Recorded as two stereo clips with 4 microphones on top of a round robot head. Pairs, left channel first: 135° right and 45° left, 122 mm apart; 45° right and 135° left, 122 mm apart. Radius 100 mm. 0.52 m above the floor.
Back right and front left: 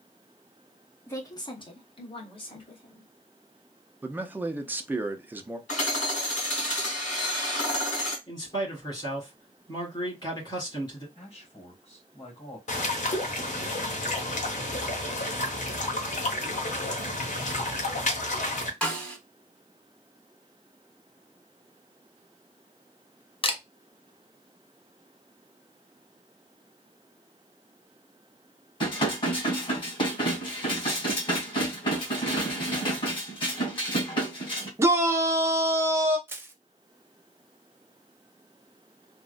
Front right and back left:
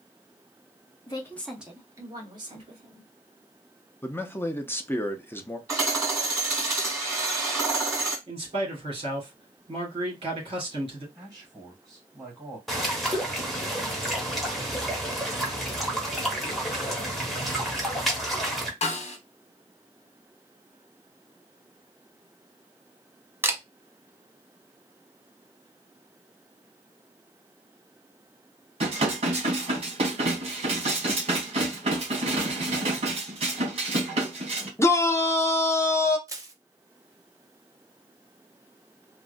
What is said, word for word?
They consented, and one was sent with him. But methylated spirit is more... In spite of herself, Marguerite got accustomed to the ash forks, like all.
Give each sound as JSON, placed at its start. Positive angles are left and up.
{"t": 1.1, "sound": "a woman speaking", "azimuth_deg": -75, "distance_m": 0.9}
{"t": 4.0, "sound": "a man speaking", "azimuth_deg": -5, "distance_m": 0.7}
{"t": 5.7, "sound": "hammering", "azimuth_deg": -155, "distance_m": 2.0}
{"t": 8.3, "sound": "a man speaking", "azimuth_deg": 175, "distance_m": 2.5}
{"t": 11.2, "sound": "a man speaking", "azimuth_deg": -165, "distance_m": 2.5}
{"t": 12.7, "sound": "a bird", "azimuth_deg": -130, "distance_m": 1.1}
{"t": 18.8, "sound": "a snare drum", "azimuth_deg": -55, "distance_m": 1.3}
{"t": 23.4, "sound": "a camera shutter", "azimuth_deg": -160, "distance_m": 0.7}
{"t": 28.8, "sound": "dishes clattering", "azimuth_deg": 175, "distance_m": 1.6}
{"t": 34.8, "sound": "a shout", "azimuth_deg": 0, "distance_m": 1.0}
{"t": 36.3, "sound": "crushing", "azimuth_deg": 100, "distance_m": 0.8}